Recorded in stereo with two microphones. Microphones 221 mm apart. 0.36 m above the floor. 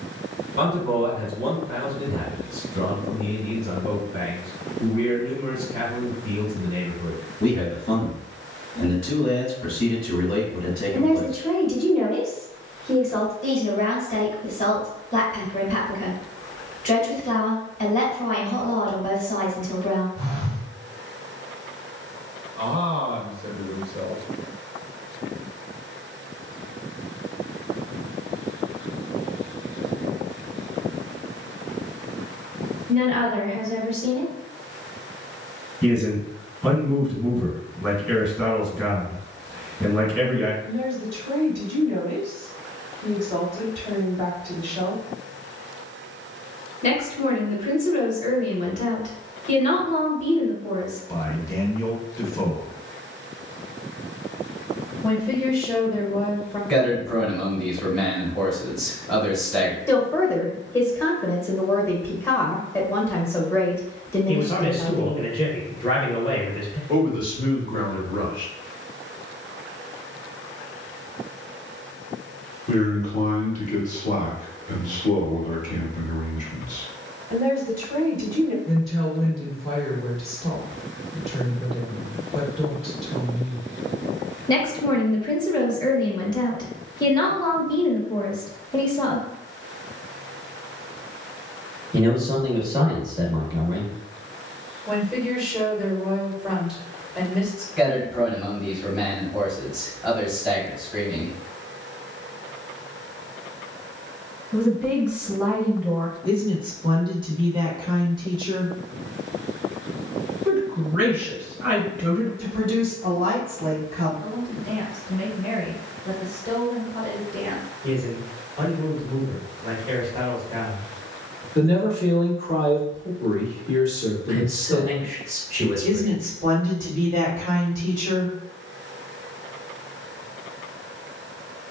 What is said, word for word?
Pontevraud has one thousand inhabitants, drawn from the Indians on both banks, who rear numerous cattle in the fields in the neighborhood. We had fun, and the two lads proceeded to relate what had taken place. And there's the train, did you notice? He exalts eating a round steak with salt, black pepper and paprika, dredge with flour, and let fry in hot lard on both sides until brown. Ah, he said to himself. None other has ever seen it? He is an unmoved mover, like Aristotle's God, and like every act. And there's the tray, did you notice? He exulted, turning back to the shelf. Next morning, the prince arose early and went out. He had not long been in the forest. By Daniel Defoe. When figures show their royal front. Scattered prone among these were men and horses, others staggered. Still further, his confidence in the worthy Picard, at one time so great, diminished. He was on his stool in a jiffy, driving away with his over the smooth ground of rush. We're inclined to get slack and slow with our camping arrangements. And there's the tray, did you know? Then tell wind and fire where to stop, returned Madame, but don't tell me. Next morning, the prince arose early and went out. He had not long been in the forest when he saw. He knows something of science, said Montgomery. When figures show their royal front, and mists scattered prone among these were men and horses, others staggered screaming. It was a big sliding door. Isn't it splendid to be that kind, teacher? Good gracious, I doted to produce a light slate cover. To dance, to make merry, let the stolen potted dance. He is an unmoved mover, like Aristotle's God. The never-failing cry of Popery here circled. It's so anxious, she whispered. Isn't it splendid to be that kind, teacher?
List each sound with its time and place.
0.6 s a man speaking: 40° right (ahead or behind), 1.8 m
7.4 s a man speaking: 25° left (ahead or behind), 1.3 m
10.9 s a woman speaking: centre (ahead or behind), 0.9 m
13.4 s a woman speaking: 35° left (ahead or behind), 1.3 m
20.1 s a phone buzzing: 15° right (ahead or behind), 1.2 m
22.6 s a man speaking: 25° right (ahead or behind), 0.9 m
32.9 s a woman speaking: 30° right (ahead or behind), 1.1 m
35.8 s a man speaking: centre (ahead or behind), 1.8 m
40.6 s a woman speaking: 10° right (ahead or behind), 1.6 m
46.8 s a woman speaking: 35° left (ahead or behind), 1.6 m
51.1 s a man speaking: 15° left (ahead or behind), 0.8 m
55.0 s a woman speaking: 15° left (ahead or behind), 1.2 m
56.7 s a man speaking: centre (ahead or behind), 1.4 m
59.9 s a woman speaking: 10° left (ahead or behind), 1.0 m
64.3 s a man speaking: 25° left (ahead or behind), 0.9 m
66.9 s a man speaking: 40° right (ahead or behind), 1.3 m
72.7 s a man speaking: 35° left (ahead or behind), 1.0 m
77.3 s a woman speaking: 35° right (ahead or behind), 1.7 m
78.7 s a woman speaking: centre (ahead or behind), 1.3 m
84.5 s a woman speaking: 20° left (ahead or behind), 0.8 m
91.9 s a man speaking: 15° right (ahead or behind), 1.0 m
94.9 s a woman speaking: centre (ahead or behind), 1.4 m
97.8 s a man speaking: 5° right (ahead or behind), 1.7 m
104.5 s a woman speaking: 5° right (ahead or behind), 1.5 m
106.2 s a woman speaking: 20° right (ahead or behind), 0.8 m
110.5 s a woman speaking: 10° right (ahead or behind), 1.6 m
112.4 s a woman speaking: 40° right (ahead or behind), 1.6 m
114.2 s a woman speaking: 35° left (ahead or behind), 1.7 m
117.8 s a man speaking: 15° right (ahead or behind), 1.4 m
121.5 s a man speaking: 30° left (ahead or behind), 1.0 m
124.3 s a man speaking: 15° right (ahead or behind), 1.4 m
125.8 s a woman speaking: 35° right (ahead or behind), 1.5 m